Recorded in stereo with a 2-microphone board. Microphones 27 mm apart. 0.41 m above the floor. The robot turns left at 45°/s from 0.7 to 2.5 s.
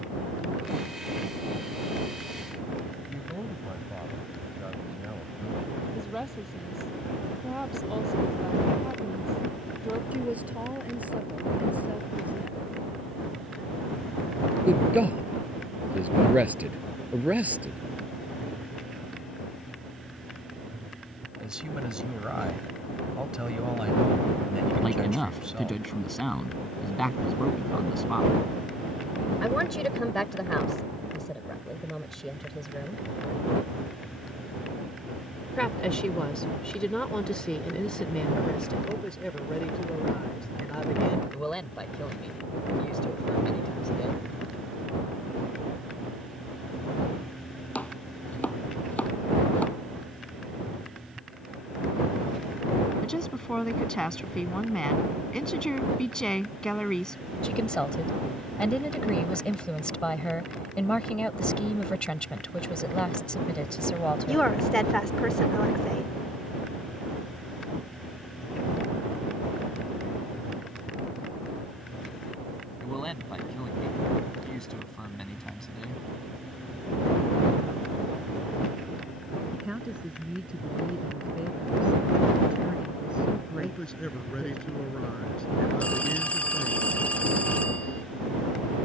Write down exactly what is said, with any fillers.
You've noticed my father traveling now too. His restlessness, perhaps also his lack of happiness. Dorothy was tall and supple and self-possessed. Good God! He has been arrested. Arrested! As human as you or I, I'll tell you all I know, and then you can like judge enough for yourself. To judge from the sound. His back was broken on the spot. I want you to come back to the house, he said abruptly the moment she entered his room. Trapped as she was, she did not want to see an innocent man arrested. Hope is ever ready to arise, and I begin. It will end by killing me. You used to affirm many times ago. Just before the catastrophe, one man, integer Vijay Galeries, she consulted, and in a degree was influenced by her in marking out the scheme of retrenchment which was at last submitted to Sir Walter. You are a steadfast person, Alexei. It will end by killing me. You used to affirm many times a day. The Countess's need to believe in the fate of her attorney was so great. Hope is ever ready to arise, and I begin to think.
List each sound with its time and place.
3.1 s a man speaking: 60° right (ahead or behind)
6.0 s a woman speaking: 15° right (ahead or behind)
10.1 s a woman speaking: 75° right (ahead or behind)
14.7 s a man speaking: 80° right
21.4 s a man speaking: 30° right (ahead or behind)
24.8 s a man speaking: 10° left (ahead or behind)
29.4 s a woman speaking: 10° left (ahead or behind)
35.6 s a woman speaking: 35° left (ahead or behind)
38.9 s a man speaking: 35° left (ahead or behind)
41.3 s a man speaking: 30° left (ahead or behind)
47.8 s chopping: 75° left (ahead or behind)
53.0 s a woman speaking: 25° left (ahead or behind)
57.4 s a woman speaking: 35° left (ahead or behind)
64.3 s a woman speaking: 25° left (ahead or behind)
72.8 s a man speaking: 20° left (ahead or behind)
79.5 s a woman speaking: 45° right (ahead or behind)
83.6 s a man speaking: 35° left (ahead or behind)
85.8 s a phone ringing: 65° left (ahead or behind)